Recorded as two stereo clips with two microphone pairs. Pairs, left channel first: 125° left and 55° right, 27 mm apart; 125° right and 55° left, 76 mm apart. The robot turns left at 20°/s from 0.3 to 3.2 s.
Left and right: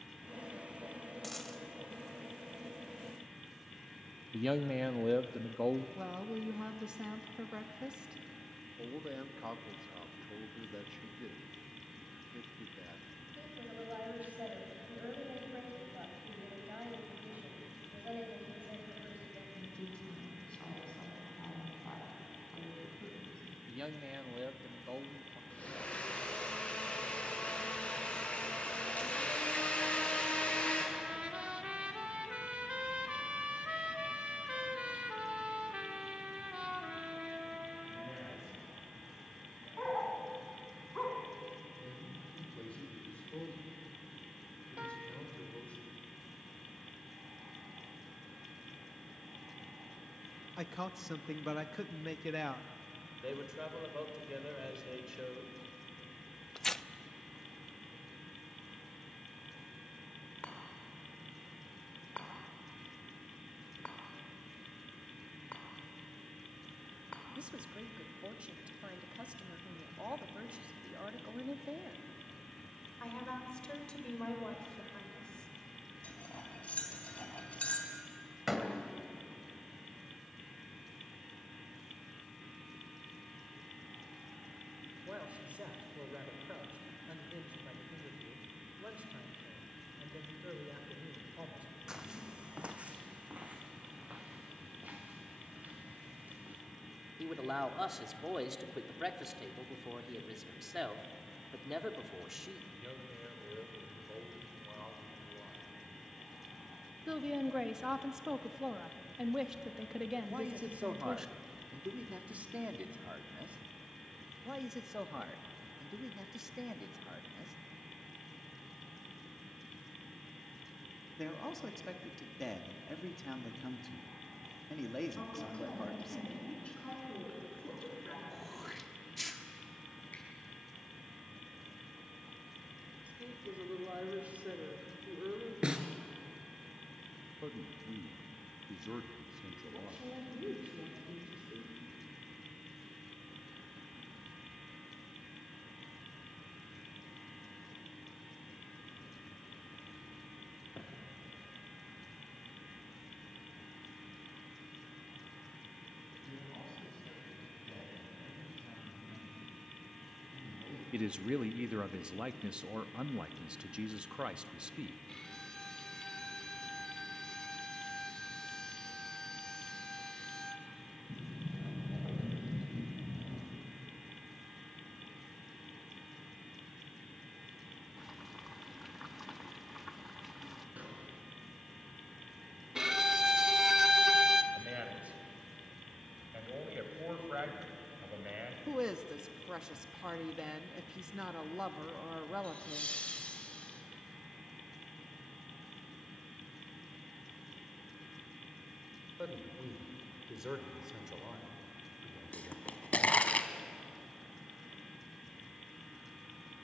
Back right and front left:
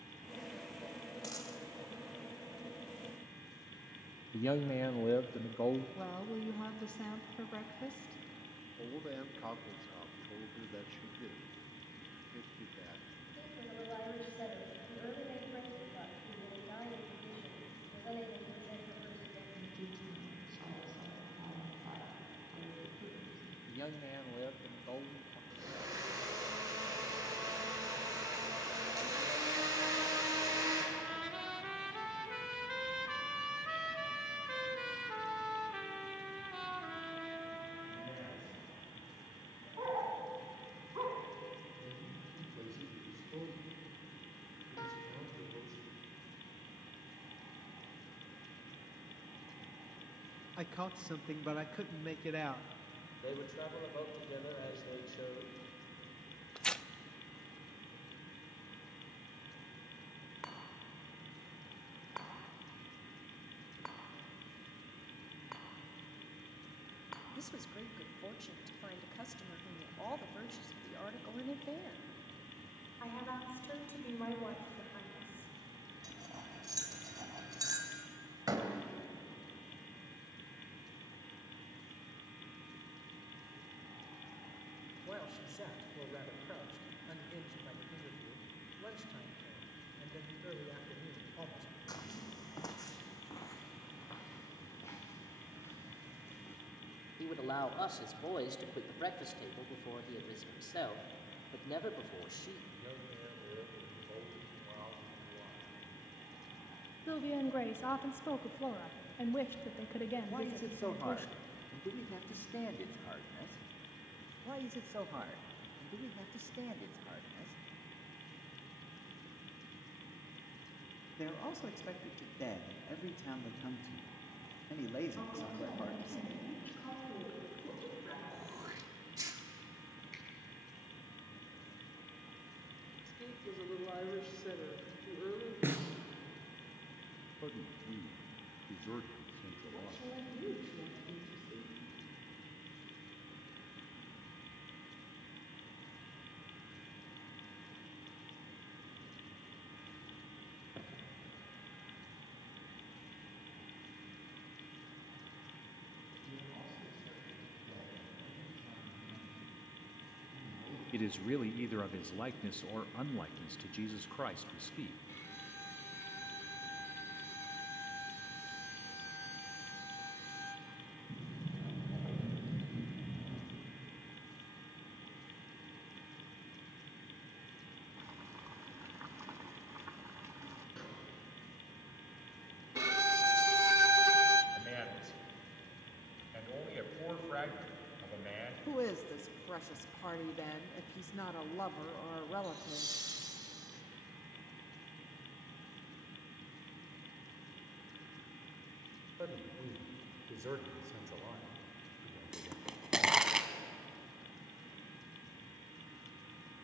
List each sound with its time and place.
1.2 s a dropped coin: 155° right, 1.8 m; by 1.6 s 165° right, 1.8 m
4.3 s a man speaking: 140° right, 0.5 m
6.0 s a woman speaking: 65° right, 1.0 m
8.8 s a man speaking: 30° right, 1.0 m
13.3 s a woman speaking: 55° right, 5 m
19.6 s a woman speaking: 70° left, 6 m
23.7 s a man speaking: 105° right, 0.9 m
25.5 s a blender: 90° left, 7.5 m
30.9 s a trumpet: 25° right, 2.5 m
37.9 s a man speaking: 115° right, 9 m
39.8 s a dog barking: 55° left, 3.5 m
41.8 s a man speaking: 85° left, 3.5 m
44.8 s a piano: 95° right, 1.7 m
50.6 s a man speaking: straight ahead, 0.7 m
53.2 s a man speaking: 125° right, 2.5 m
56.5 s tearing paper: 175° left, 0.5 m
60.4 s a chime: 150° left, 3 m
67.3 s a woman speaking: 45° right, 1.3 m
73.0 s a woman speaking: 175° left, 3 m
76.0 s cutlery clinking: 85° left, 3 m
78.5 s a door slam: 20° left, 3 m
85.0 s a man speaking: 30° right, 2.5 m
91.9 s footsteps: 125° right, 1.3 m; by 96.5 s 65° right, 4.5 m
97.2 s a man speaking: 135° right, 1.3 m
102.7 s a man speaking: 35° left, 3 m
107.1 s a woman speaking: 105° right, 1.2 m
110.3 s a man speaking: 65° right, 1.4 m
114.4 s a man speaking: 10° left, 1.1 m
121.2 s a man speaking: 160° right, 1.4 m
125.2 s a woman speaking: 170° left, 10 m
128.3 s throat clearing: 35° left, 1.9 m
130.1 s a finger snap: 150° left, 6.5 m
133.1 s a woman speaking: 45° right, 2 m
135.6 s a snare drum: 5° right, 2 m
137.4 s a man speaking: 95° right, 1.1 m
139.7 s a woman speaking: 20° right, 2.5 m
150.8 s a thud: 125° left, 7 m
156.2 s a man speaking: 60° left, 4 m
160.9 s a man speaking: 65° right, 0.7 m
165.1 s a violin: 175° right, 1.8 m
171.1 s a sliding door: 15° right, 4.5 m
178.0 s boiling: 25° left, 1.4 m
180.8 s a squeak: 40° right, 4.5 m
182.8 s a violin: 10° left, 1.1 m
184.5 s a man speaking: 30° right, 3 m
188.7 s a woman speaking: 100° right, 0.8 m
192.4 s laughter: 80° left, 3 m
199.2 s a man speaking: 10° left, 2.5 m
202.3 s a pop: 135° left, 1.3 m